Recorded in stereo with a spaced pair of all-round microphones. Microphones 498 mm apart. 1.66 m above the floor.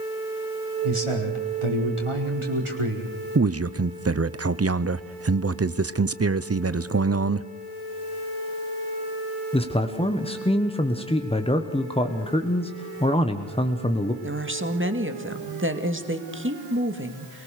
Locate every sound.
0.8 s a man speaking: 80° right, 4.5 m
3.4 s a man speaking: 30° right (ahead or behind), 0.5 m
9.5 s a man speaking: 10° left (ahead or behind), 1.3 m
14.2 s a woman speaking: 25° right (ahead or behind), 2 m